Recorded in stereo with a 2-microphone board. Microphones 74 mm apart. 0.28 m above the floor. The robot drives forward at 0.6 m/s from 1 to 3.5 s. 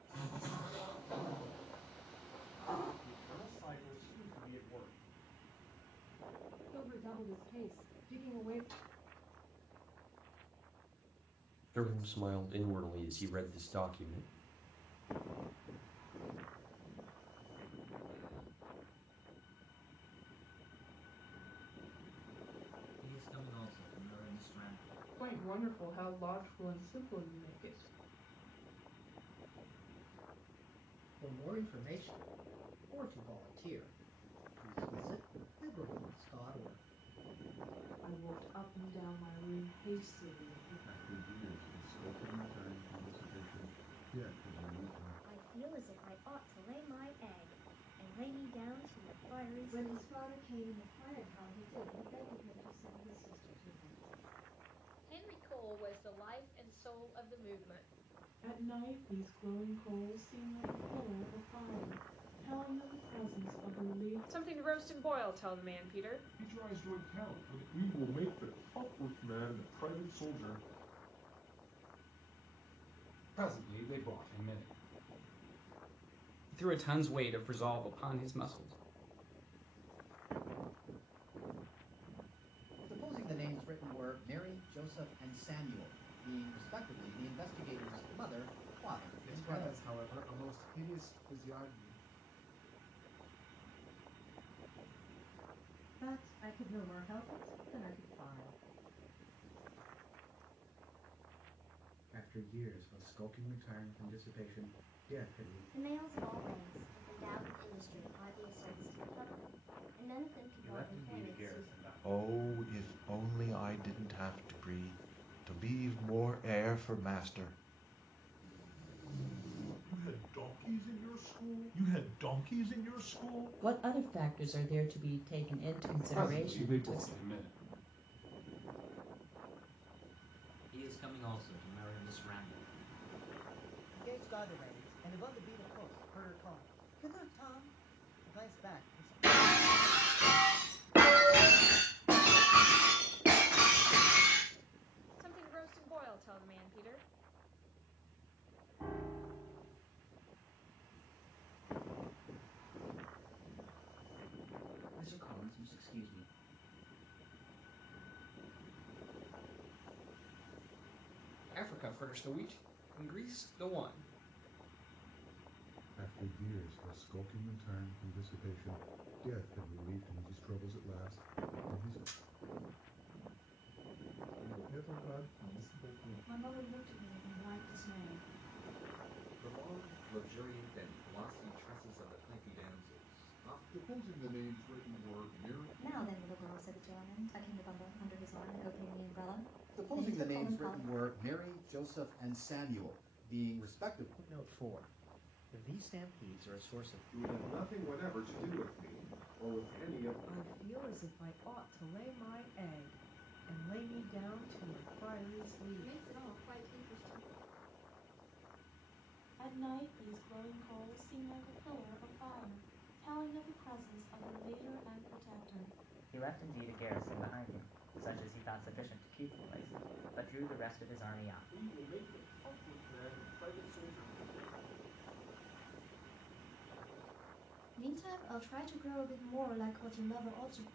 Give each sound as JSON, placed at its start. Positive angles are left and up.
{"t": 0.1, "sound": "a zipper", "side_deg": 10, "distance_m": 3.5}
{"t": 3.0, "sound": "a man speaking", "side_deg": 45, "distance_m": 1.8}
{"t": 6.7, "sound": "a woman speaking", "side_deg": -10, "distance_m": 2.0}
{"t": 8.7, "sound": "a snare drum", "side_deg": -20, "distance_m": 4.0}
{"t": 11.8, "sound": "a man speaking", "side_deg": -20, "distance_m": 1.3}
{"t": 18.1, "sound": "whispering", "side_deg": -10, "distance_m": 5.0}
{"t": 23.0, "sound": "a man speaking", "side_deg": 50, "distance_m": 3.0}
{"t": 25.2, "sound": "a woman speaking", "side_deg": 50, "distance_m": 1.8}
{"t": 31.2, "sound": "a man speaking", "side_deg": -30, "distance_m": 3.5}
{"t": 38.0, "sound": "a woman speaking", "side_deg": 40, "distance_m": 2.5}
{"t": 40.9, "sound": "a man speaking", "side_deg": -35, "distance_m": 3.0}
{"t": 45.2, "sound": "a woman speaking", "side_deg": -25, "distance_m": 1.3}
{"t": 49.7, "sound": "a woman speaking", "side_deg": -30, "distance_m": 4.5}
{"t": 55.1, "sound": "a woman speaking", "side_deg": 20, "distance_m": 1.2}
{"t": 58.4, "sound": "a woman speaking", "side_deg": -20, "distance_m": 3.0}
{"t": 64.3, "sound": "a woman speaking", "side_deg": -5, "distance_m": 1.0}
{"t": 66.4, "sound": "a man speaking", "side_deg": 0, "distance_m": 4.0}
{"t": 67.7, "sound": "a man speaking", "side_deg": 35, "distance_m": 2.0}
{"t": 73.4, "sound": "a man speaking", "side_deg": 40, "distance_m": 1.7}
{"t": 76.5, "sound": "a man speaking", "side_deg": 0, "distance_m": 0.9}
{"t": 82.9, "sound": "a man speaking", "side_deg": -20, "distance_m": 1.6}
{"t": 89.2, "sound": "a man speaking", "side_deg": -35, "distance_m": 2.5}
{"t": 96.0, "sound": "a woman speaking", "side_deg": 25, "distance_m": 2.0}
{"t": 102.1, "sound": "a man speaking", "side_deg": -25, "distance_m": 3.5}
{"t": 105.7, "sound": "a woman speaking", "side_deg": -25, "distance_m": 2.0}
{"t": 110.6, "sound": "a man speaking", "side_deg": -25, "distance_m": 6.0}
{"t": 112.0, "sound": "a man speaking", "side_deg": 10, "distance_m": 0.9}
{"t": 118.4, "sound": "tape being pulled", "side_deg": 50, "distance_m": 1.9}
{"t": 119.8, "sound": "a man speaking", "side_deg": 35, "distance_m": 2.5}
{"t": 121.7, "sound": "a man speaking", "side_deg": 5, "distance_m": 1.7}
{"t": 123.6, "sound": "a woman speaking", "side_deg": -15, "distance_m": 1.2}
{"t": 126.1, "sound": "a man speaking", "side_deg": -20, "distance_m": 6.0}
{"t": 130.7, "sound": "a man speaking", "side_deg": 10, "distance_m": 2.5}
{"t": 133.9, "sound": "a man speaking", "side_deg": 35, "distance_m": 1.1}
{"t": 139.2, "sound": "breaking glass", "side_deg": -25, "distance_m": 2.5}
{"t": 145.2, "sound": "a woman speaking", "side_deg": -10, "distance_m": 0.9}
{"t": 148.8, "sound": "a piano", "side_deg": -30, "distance_m": 4.5}
{"t": 155.0, "sound": "a man speaking", "side_deg": -25, "distance_m": 4.5}
{"t": 161.5, "sound": "a man speaking", "side_deg": 10, "distance_m": 1.3}
{"t": 166.0, "sound": "a man speaking", "side_deg": -5, "distance_m": 5.0}
{"t": 172.1, "sound": "a camera shutter", "side_deg": -25, "distance_m": 3.5}
{"t": 174.4, "sound": "a man speaking", "side_deg": 5, "distance_m": 1.5}
{"t": 176.3, "sound": "a woman speaking", "side_deg": -15, "distance_m": 4.0}
{"t": 179.4, "sound": "a man speaking", "side_deg": -25, "distance_m": 3.5}
{"t": 183.7, "sound": "a man speaking", "side_deg": -30, "distance_m": 5.5}
{"t": 185.8, "sound": "a woman speaking", "side_deg": 40, "distance_m": 2.5}
{"t": 189.8, "sound": "a man speaking", "side_deg": -40, "distance_m": 1.3}
{"t": 194.2, "sound": "a man speaking", "side_deg": -20, "distance_m": 0.9}
{"t": 197.1, "sound": "a man speaking", "side_deg": -5, "distance_m": 3.0}
{"t": 200.3, "sound": "a woman speaking", "side_deg": 25, "distance_m": 1.5}
{"t": 205.8, "sound": "a woman speaking", "side_deg": -25, "distance_m": 3.5}
{"t": 209.4, "sound": "a woman speaking", "side_deg": 15, "distance_m": 2.5}
{"t": 216.1, "sound": "a man speaking", "side_deg": 40, "distance_m": 1.5}
{"t": 221.5, "sound": "a man speaking", "side_deg": 45, "distance_m": 2.5}
{"t": 227.8, "sound": "a woman speaking", "side_deg": 5, "distance_m": 2.0}